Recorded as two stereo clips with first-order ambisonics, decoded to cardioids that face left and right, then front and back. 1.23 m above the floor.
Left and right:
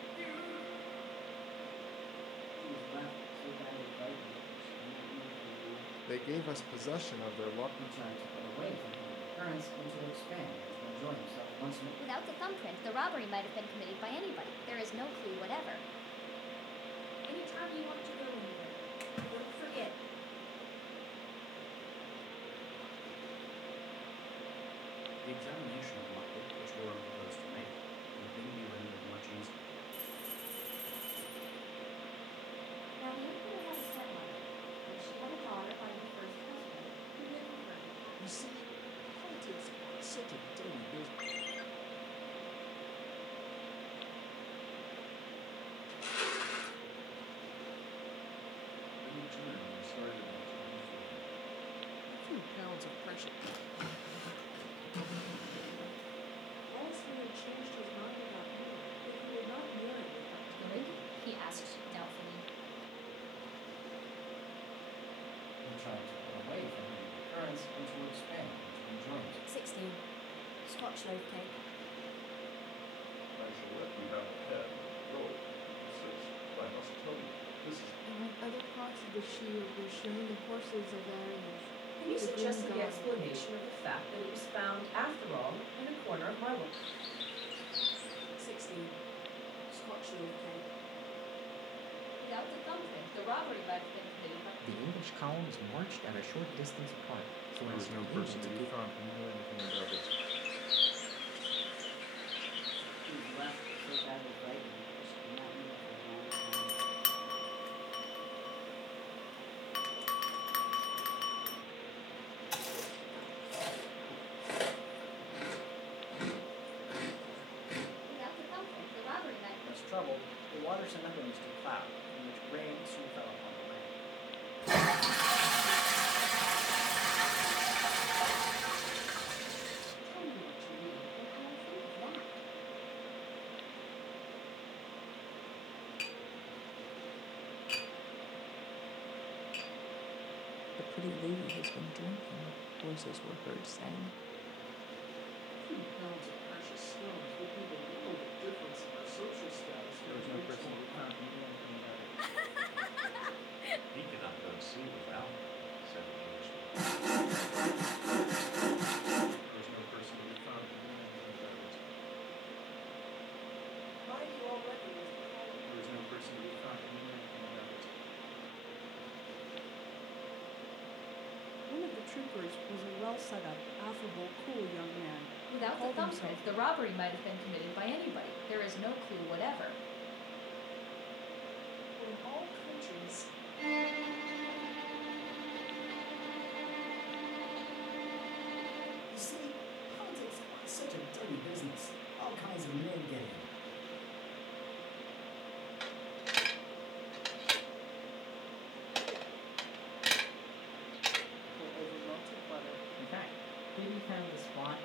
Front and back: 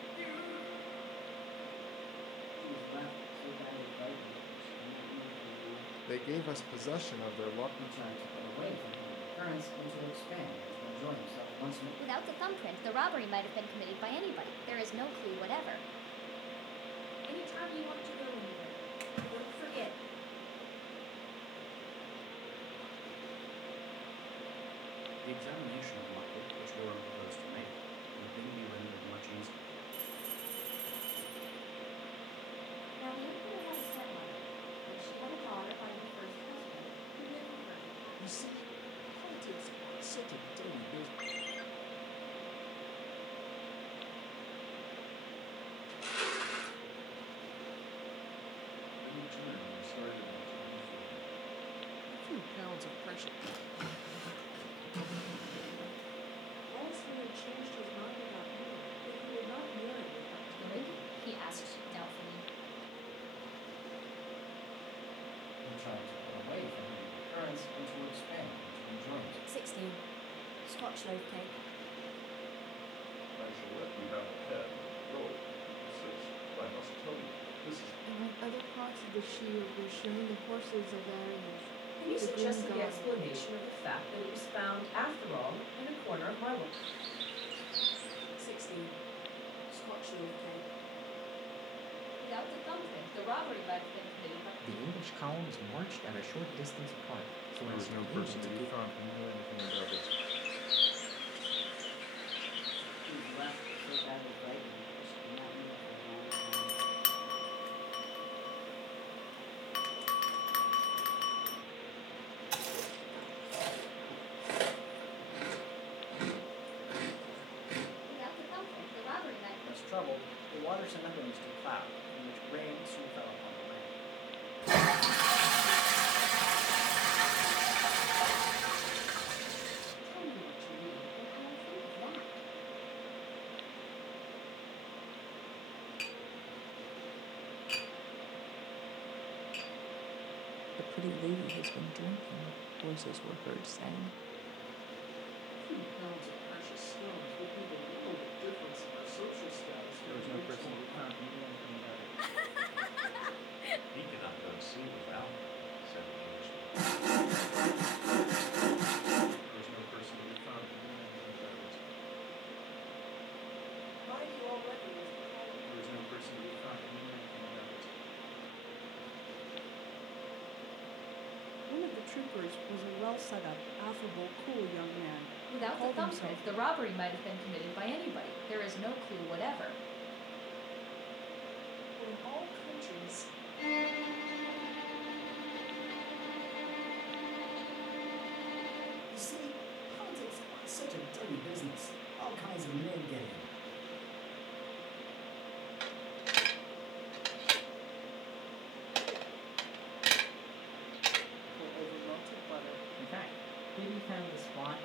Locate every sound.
0.1 s singing: 5° left, 3 m
2.6 s a man speaking: 10° left, 2.5 m
6.1 s a man speaking: 40° left, 0.7 m
7.8 s a man speaking: 15° right, 3 m
12.0 s a woman speaking: 165° left, 1.1 m
17.3 s a woman speaking: 40° left, 4.5 m
19.0 s a splash: 160° left, 1.9 m
25.2 s a man speaking: 155° left, 1.8 m
29.9 s a bell: straight behind, 2.5 m
33.0 s a woman speaking: 25° right, 4 m
38.2 s a man speaking: 10° left, 1.0 m
41.2 s a ringtone: 60° left, 1.0 m
45.9 s crushing: 60° left, 3 m
49.0 s a man speaking: 5° left, 7 m
52.1 s a woman speaking: 110° left, 0.6 m
53.4 s a drawer: 65° left, 3.5 m
56.7 s a woman speaking: 65° left, 4.5 m
60.5 s a woman speaking: 60° right, 2 m
65.6 s a man speaking: 10° right, 6.5 m
69.5 s a woman speaking: 125° left, 1.4 m
73.4 s a man speaking: 75° left, 5 m
78.1 s a woman speaking: 150° left, 1.5 m
82.0 s a woman speaking: 35° right, 4.5 m
86.7 s a bird: 140° left, 1.0 m
88.4 s a woman speaking: 5° right, 3.5 m
92.2 s a woman speaking: 60° left, 3.5 m
94.6 s a man speaking: 105° right, 1.2 m
97.7 s a man speaking: 15° left, 0.9 m
99.6 s a bird: 40° left, 0.9 m
103.0 s a man speaking: 30° right, 2.5 m
106.3 s a doorbell: 35° left, 1.3 m
112.5 s chewing: 160° left, 3 m
118.1 s a woman speaking: 20° right, 3.5 m
119.7 s a man speaking: 40° left, 1.7 m
124.6 s a toilet flushing: 160° right, 1.5 m
130.0 s a woman speaking: 10° left, 5.5 m
136.0 s tapping: 60° left, 4.5 m
140.8 s a woman speaking: 155° left, 0.6 m
145.5 s a woman speaking: straight ahead, 2.5 m
150.1 s a man speaking: 120° left, 1.1 m
152.2 s laughter: 35° left, 0.6 m
153.9 s a man speaking: 25° right, 2.5 m
156.7 s sawing: 165° right, 1.7 m
159.4 s a man speaking: 70° left, 3 m
164.0 s a woman speaking: 10° left, 7 m
165.7 s a man speaking: 50° right, 3 m
171.7 s a woman speaking: 170° right, 0.9 m
175.5 s a woman speaking: 90° left, 1.7 m
182.0 s a woman speaking: 120° left, 3 m
183.6 s a violin: 30° right, 3 m
189.1 s a man speaking: 100° left, 4 m
195.8 s a dropped coin: 170° right, 1.9 m
201.6 s a woman speaking: 165° right, 1.9 m
203.0 s a man speaking: 80° left, 4 m